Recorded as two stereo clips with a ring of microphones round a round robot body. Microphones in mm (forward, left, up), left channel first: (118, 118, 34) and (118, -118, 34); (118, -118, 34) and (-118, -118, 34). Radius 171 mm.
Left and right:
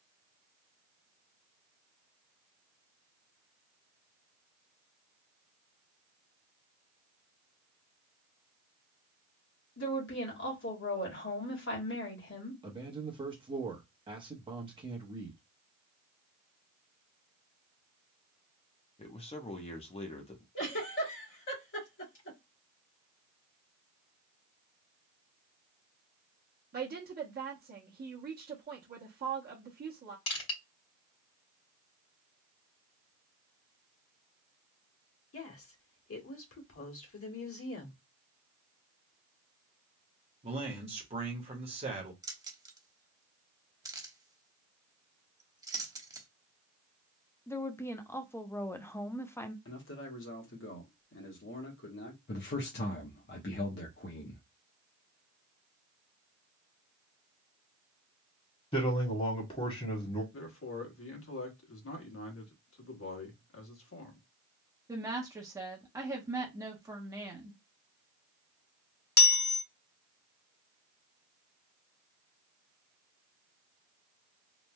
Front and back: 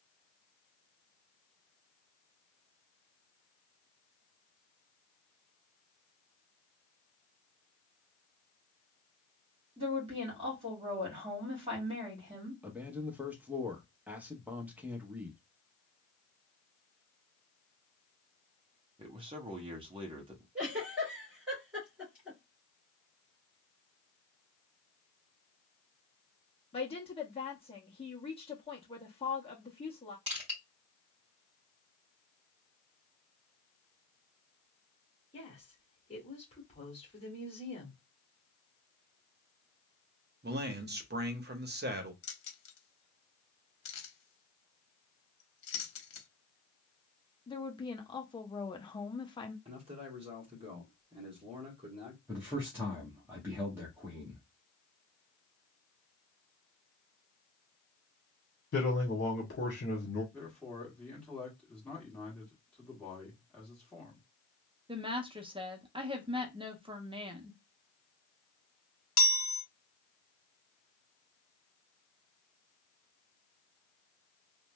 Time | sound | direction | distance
9.8 | a woman speaking | 115° left | 1.5 m
12.6 | a man speaking | 110° right | 0.9 m
19.0 | a man speaking | 130° left | 0.6 m
20.6 | a giggle | 95° left | 1.6 m
26.7 | a woman speaking | 60° right | 1.0 m
30.3 | crushing | 110° left | 1.6 m
35.3 | a woman speaking | 70° left | 1.4 m
40.4 | a man speaking | 150° right | 0.9 m
42.2 | keys jangling | 15° right | 1.1 m
47.5 | a woman speaking | 30° left | 0.5 m
49.6 | a man speaking | 115° left | 1.1 m
52.3 | a man speaking | 100° left | 0.7 m
58.7 | a man speaking | 35° left | 1.3 m
60.3 | a man speaking | 85° left | 1.3 m
64.9 | a woman speaking | 150° right | 0.8 m
69.2 | a chime | 40° left | 1.0 m